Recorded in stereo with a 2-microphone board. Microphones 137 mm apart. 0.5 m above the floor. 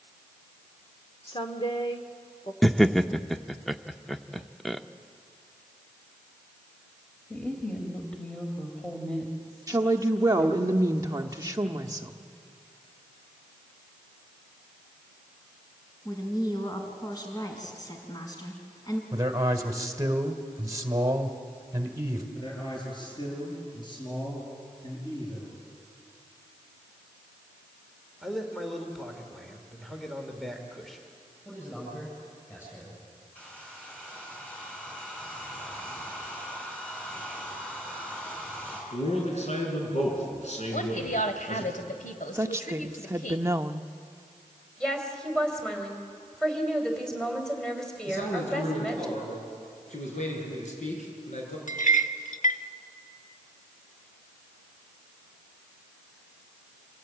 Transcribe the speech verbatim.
Someday. The Indian looked me over a whole minute. Shall I do well in the meantime to show myself? With a meal of coarse rice, said the master, and for their eyes were still and small and evil. For their eyes were still and small and evil. I lit my little pocket lamp and hung it on the back cushion. What is it, Uncle? asked Harry. The world excited them both. Same what idiotic habit of the people. Such things had been known. Yes, he was smiling, for he knew that these moments of nervous fear are best met to... She was waiting for me to speak, and I thought...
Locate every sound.
1.3 s a woman speaking: 40° left (ahead or behind), 1.6 m
2.6 s laughter: centre (ahead or behind), 0.6 m
7.3 s a woman speaking: 10° left (ahead or behind), 1.9 m
9.7 s a woman speaking: 25° right (ahead or behind), 1.0 m
16.1 s a woman speaking: 30° left (ahead or behind), 4 m
19.1 s a man speaking: 25° right (ahead or behind), 1.9 m
22.3 s a man speaking: 35° left (ahead or behind), 7.5 m
28.2 s a man speaking: centre (ahead or behind), 2 m
31.4 s a man speaking: 15° left (ahead or behind), 9 m
33.4 s a hair dryer: 10° left (ahead or behind), 5 m
38.9 s a man speaking: 55° left (ahead or behind), 6 m
40.7 s a woman speaking: 70° left (ahead or behind), 2 m
42.4 s a woman speaking: 20° right (ahead or behind), 0.7 m
44.8 s a woman speaking: 5° left (ahead or behind), 3 m
48.1 s a man speaking: 60° left (ahead or behind), 6.5 m
51.7 s a clink: 70° left (ahead or behind), 0.8 m